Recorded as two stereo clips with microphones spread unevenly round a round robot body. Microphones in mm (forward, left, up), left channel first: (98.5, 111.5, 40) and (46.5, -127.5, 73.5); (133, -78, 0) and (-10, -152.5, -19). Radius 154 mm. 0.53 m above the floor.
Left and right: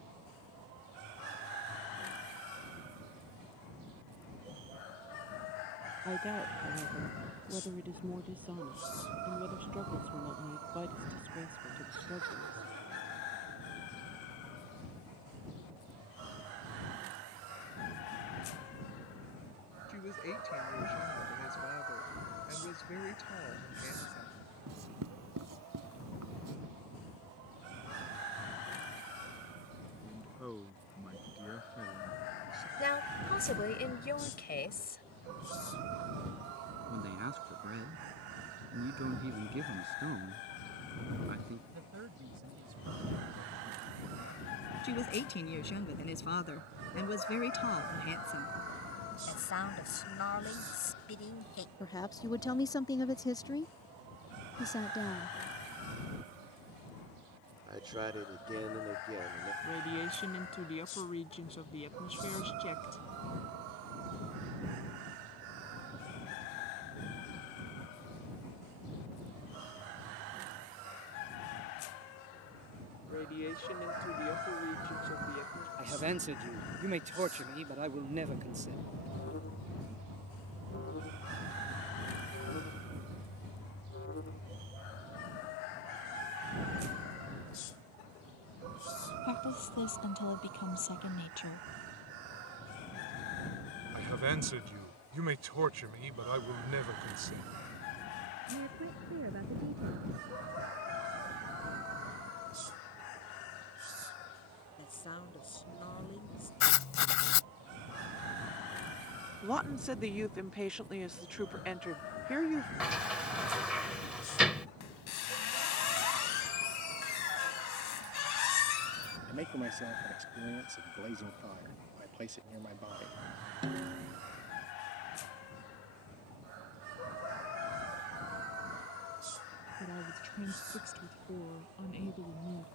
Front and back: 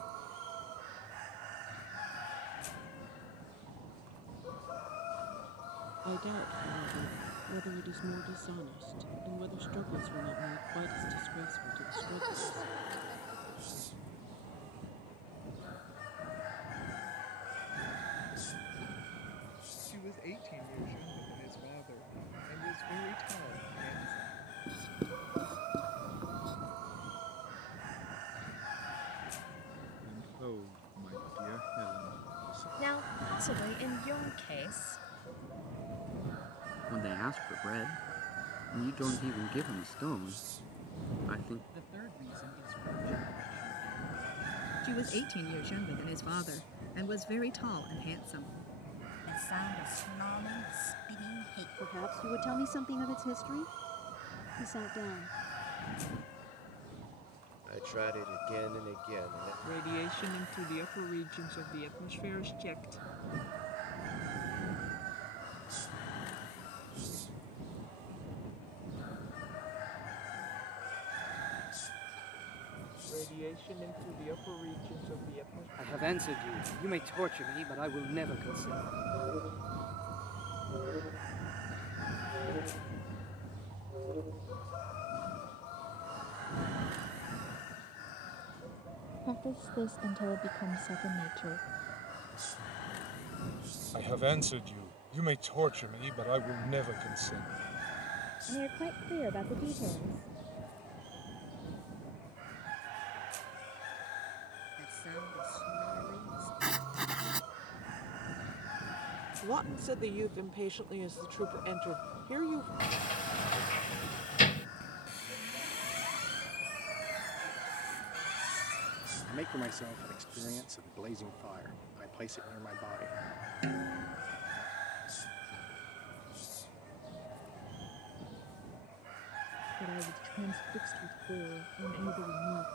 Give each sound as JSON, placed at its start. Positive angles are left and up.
{"t": 6.0, "sound": "a woman speaking", "azimuth_deg": 175}
{"t": 11.9, "sound": "laughter", "azimuth_deg": -90}
{"t": 19.9, "sound": "a woman speaking", "azimuth_deg": 30}
{"t": 24.7, "sound": "writing", "azimuth_deg": -90}
{"t": 30.1, "sound": "a man speaking", "azimuth_deg": 170}
{"t": 32.8, "sound": "a woman speaking", "azimuth_deg": 30}
{"t": 36.9, "sound": "a man speaking", "azimuth_deg": -60}
{"t": 41.7, "sound": "a man speaking", "azimuth_deg": -145}
{"t": 44.8, "sound": "a woman speaking", "azimuth_deg": 30}
{"t": 49.3, "sound": "a woman speaking", "azimuth_deg": 55}
{"t": 51.8, "sound": "a woman speaking", "azimuth_deg": 95}
{"t": 57.7, "sound": "a man speaking", "azimuth_deg": 180}
{"t": 59.6, "sound": "a woman speaking", "azimuth_deg": 10}
{"t": 73.1, "sound": "a woman speaking", "azimuth_deg": 115}
{"t": 75.8, "sound": "a man speaking", "azimuth_deg": -110}
{"t": 79.0, "sound": "an alarm", "azimuth_deg": 135}
{"t": 89.2, "sound": "a woman speaking", "azimuth_deg": 105}
{"t": 93.9, "sound": "a man speaking", "azimuth_deg": -105}
{"t": 98.5, "sound": "a woman speaking", "azimuth_deg": -75}
{"t": 104.8, "sound": "a woman speaking", "azimuth_deg": 10}
{"t": 106.6, "sound": "writing", "azimuth_deg": 115}
{"t": 109.4, "sound": "a woman speaking", "azimuth_deg": 165}
{"t": 112.8, "sound": "a sliding door", "azimuth_deg": -15}
{"t": 114.8, "sound": "a squeak", "azimuth_deg": 70}
{"t": 119.3, "sound": "a man speaking", "azimuth_deg": -90}
{"t": 123.6, "sound": "a snare drum", "azimuth_deg": 180}
{"t": 129.8, "sound": "a woman speaking", "azimuth_deg": 145}